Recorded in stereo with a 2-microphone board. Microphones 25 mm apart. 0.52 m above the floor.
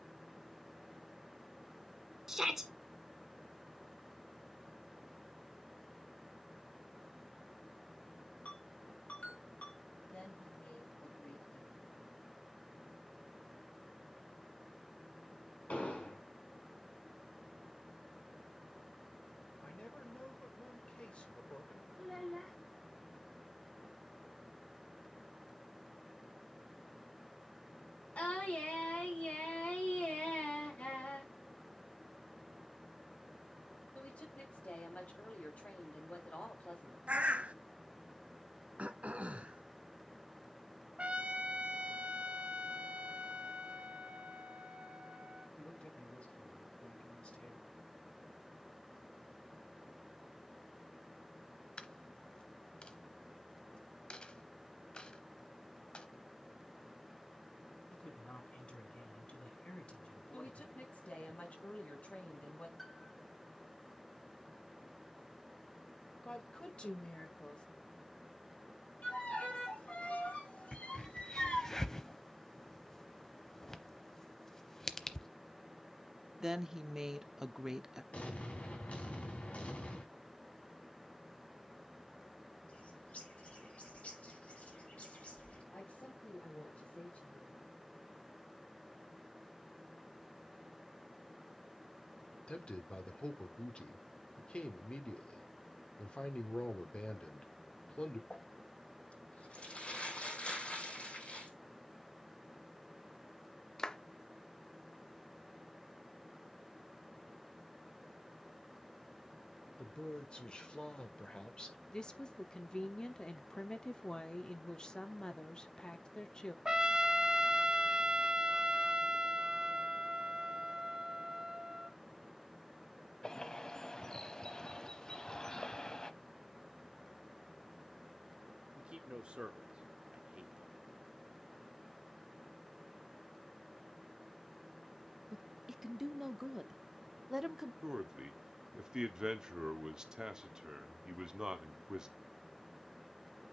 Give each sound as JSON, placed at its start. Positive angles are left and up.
{"t": 2.3, "sound": "a shout", "side_deg": -20, "distance_m": 1.9}
{"t": 8.4, "sound": "a ringtone", "side_deg": 80, "distance_m": 5.0}
{"t": 10.1, "sound": "a woman speaking", "side_deg": 60, "distance_m": 3.0}
{"t": 15.7, "sound": "an explosion", "side_deg": 70, "distance_m": 4.5}
{"t": 19.6, "sound": "a man speaking", "side_deg": 55, "distance_m": 2.5}
{"t": 22.0, "sound": "a child speaking", "side_deg": 5, "distance_m": 1.2}
{"t": 28.1, "sound": "singing", "side_deg": 80, "distance_m": 5.5}
{"t": 34.0, "sound": "a woman speaking", "side_deg": 70, "distance_m": 4.0}
{"t": 37.1, "sound": "a bird", "side_deg": -65, "distance_m": 0.6}
{"t": 38.8, "sound": "throat clearing", "side_deg": -70, "distance_m": 1.2}
{"t": 41.0, "sound": "a trumpet", "side_deg": -65, "distance_m": 1.6}
{"t": 45.6, "sound": "a man speaking", "side_deg": 60, "distance_m": 3.5}
{"t": 51.8, "sound": "a dropped coin", "side_deg": 45, "distance_m": 1.0}
{"t": 57.9, "sound": "a man speaking", "side_deg": 55, "distance_m": 4.0}
{"t": 60.3, "sound": "a woman speaking", "side_deg": 70, "distance_m": 3.0}
{"t": 62.8, "sound": "a piano", "side_deg": 0, "distance_m": 2.0}
{"t": 66.2, "sound": "a woman speaking", "side_deg": 45, "distance_m": 1.7}
{"t": 69.0, "sound": "a violin", "side_deg": 90, "distance_m": 4.5}
{"t": 70.7, "sound": "a crack", "side_deg": 20, "distance_m": 0.8}
{"t": 76.4, "sound": "a woman speaking", "side_deg": -25, "distance_m": 0.7}
{"t": 78.1, "sound": "an explosion", "side_deg": 70, "distance_m": 2.5}
{"t": 82.7, "sound": "a bird", "side_deg": 75, "distance_m": 6.0}
{"t": 85.7, "sound": "a woman speaking", "side_deg": 70, "distance_m": 3.5}
{"t": 92.5, "sound": "a man speaking", "side_deg": 45, "distance_m": 1.5}
{"t": 98.3, "sound": "crumpling", "side_deg": 65, "distance_m": 5.0}
{"t": 103.8, "sound": "a clap", "side_deg": 25, "distance_m": 0.5}
{"t": 109.8, "sound": "a man speaking", "side_deg": 40, "distance_m": 1.8}
{"t": 111.9, "sound": "a woman speaking", "side_deg": 30, "distance_m": 1.1}
{"t": 116.7, "sound": "a trumpet", "side_deg": -30, "distance_m": 0.5}
{"t": 123.2, "sound": "a bird", "side_deg": 30, "distance_m": 0.6}
{"t": 128.8, "sound": "a man speaking", "side_deg": -50, "distance_m": 0.9}
{"t": 135.3, "sound": "a woman speaking", "side_deg": -15, "distance_m": 0.7}
{"t": 137.8, "sound": "a man speaking", "side_deg": -30, "distance_m": 1.1}